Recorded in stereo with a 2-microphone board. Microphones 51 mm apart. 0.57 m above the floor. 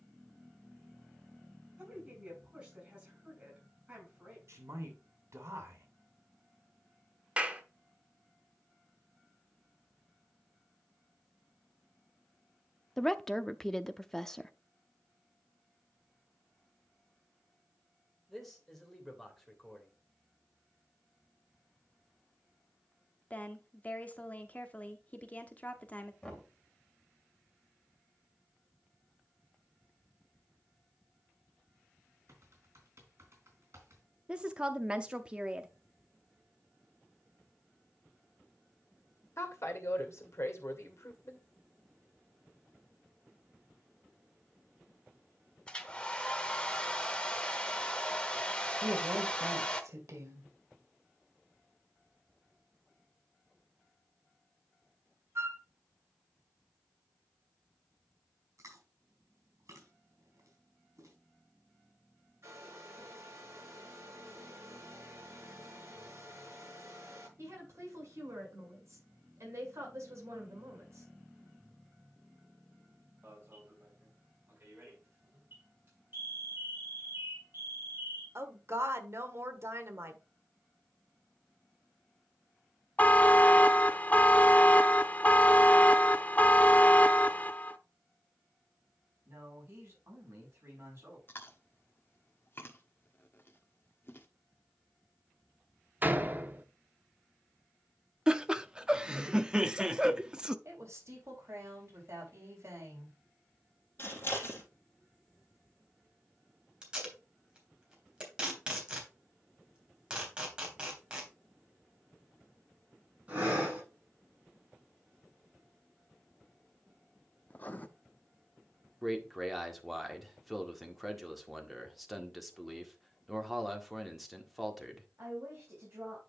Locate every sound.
1.8 s a woman speaking: 25° right (ahead or behind), 5.5 m
4.5 s a man speaking: 60° right (ahead or behind), 2.5 m
7.4 s a clap: 20° right (ahead or behind), 1.3 m
13.0 s a woman speaking: 10° left (ahead or behind), 0.6 m
18.3 s a man speaking: 5° left (ahead or behind), 2.5 m
23.3 s a woman speaking: 30° left (ahead or behind), 1.2 m
26.2 s knocking: 15° left (ahead or behind), 2.5 m
32.3 s typing on a keyboard: 55° right (ahead or behind), 3.5 m
34.3 s a woman speaking: 20° right (ahead or behind), 0.7 m
39.4 s a woman speaking: 60° left (ahead or behind), 2 m
45.7 s a hair dryer: 20° left (ahead or behind), 1.0 m
48.8 s a woman speaking: 65° right (ahead or behind), 1.9 m
55.4 s a flute: 60° right (ahead or behind), 1.2 m
58.6 s chewing: 70° right (ahead or behind), 4.5 m
62.4 s a hair dryer: 55° right (ahead or behind), 5.5 m
67.4 s a woman speaking: 60° right (ahead or behind), 6.5 m
73.2 s an alarm: 40° right (ahead or behind), 5.5 m
78.3 s a woman speaking: 55° right (ahead or behind), 1.5 m
83.0 s a buzzer: 30° left (ahead or behind), 0.7 m
89.2 s a man speaking: 50° right (ahead or behind), 5 m
91.3 s chewing: 45° left (ahead or behind), 1.2 m
96.0 s a door slam: 35° right (ahead or behind), 0.7 m
98.3 s laughter: 15° right (ahead or behind), 0.6 m
100.7 s a woman speaking: 55° right (ahead or behind), 3.5 m
104.0 s scissors: 45° left (ahead or behind), 3 m
106.8 s tape being pulled: 20° right (ahead or behind), 3 m
113.3 s breathing: 30° right (ahead or behind), 6.5 m
117.5 s writing: 30° left (ahead or behind), 0.7 m
119.0 s a man speaking: centre (ahead or behind), 1.6 m
125.2 s a woman speaking: 50° right (ahead or behind), 4 m